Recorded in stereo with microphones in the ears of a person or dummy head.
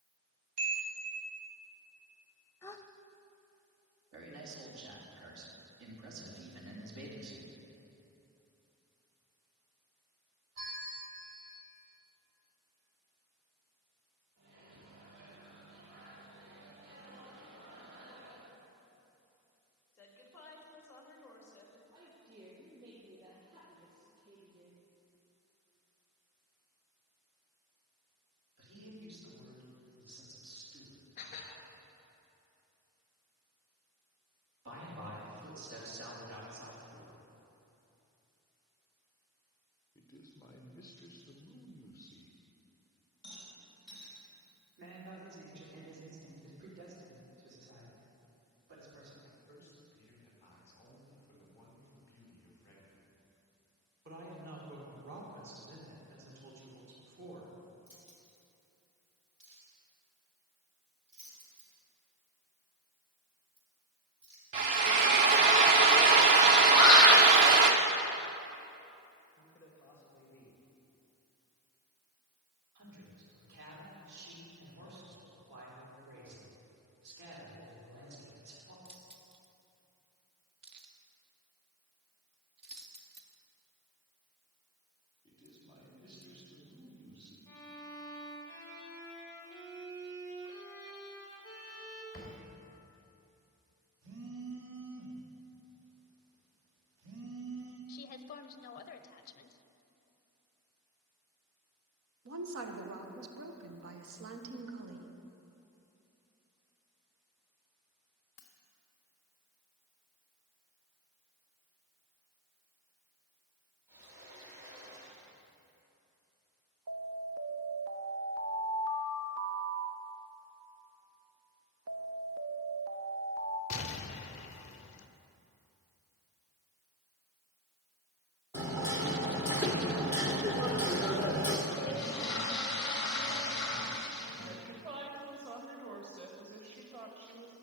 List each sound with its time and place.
0.6 s a chime: 40° right (ahead or behind), 1.7 m
2.6 s a gasp: 15° left (ahead or behind), 0.5 m
4.1 s a man speaking: 75° right (ahead or behind), 3 m
10.6 s a bell: 50° right (ahead or behind), 4 m
14.4 s a microwave: 55° right (ahead or behind), 3 m
19.9 s a woman speaking: 10° left (ahead or behind), 2.5 m
21.9 s a woman speaking: 25° right (ahead or behind), 3.5 m
28.6 s a man speaking: 30° right (ahead or behind), 4 m
31.2 s dishes clattering: 45° left (ahead or behind), 1.8 m
34.6 s a man speaking: 70° right (ahead or behind), 4.5 m
40.0 s a man speaking: 20° left (ahead or behind), 1.0 m
43.2 s a rattle: 25° right (ahead or behind), 5 m
44.8 s a man speaking: 65° right (ahead or behind), 4.5 m
49.2 s a man speaking: 15° left (ahead or behind), 4 m
54.0 s a woman speaking: 55° right (ahead or behind), 2.5 m
57.9 s keys jangling: 40° right (ahead or behind), 4 m
64.5 s a drill: 25° right (ahead or behind), 0.7 m
66.7 s a shout: 20° left (ahead or behind), 4 m
69.4 s a man speaking: 15° left (ahead or behind), 2.5 m
72.8 s a man speaking: 60° right (ahead or behind), 4.5 m
78.8 s keys jangling: 30° right (ahead or behind), 0.7 m
85.2 s a man speaking: 25° right (ahead or behind), 3.5 m
87.5 s a violin: 20° left (ahead or behind), 1.6 m
92.1 s a thud: 20° left (ahead or behind), 3 m
94.0 s a phone buzzing: 65° right (ahead or behind), 2 m
97.9 s a woman speaking: 50° left (ahead or behind), 0.8 m
102.2 s a woman speaking: 75° right (ahead or behind), 1.4 m
108.4 s a dropped coin: 20° left (ahead or behind), 1.1 m
113.9 s a sliding door: 15° right (ahead or behind), 3.5 m
116.9 s an alarm: 70° right (ahead or behind), 1.1 m
123.7 s an explosion: 40° left (ahead or behind), 0.8 m
128.5 s hammering: 15° right (ahead or behind), 2.0 m
131.7 s a toilet flushing: 25° left (ahead or behind), 2.5 m
134.4 s a woman speaking: 35° right (ahead or behind), 1.8 m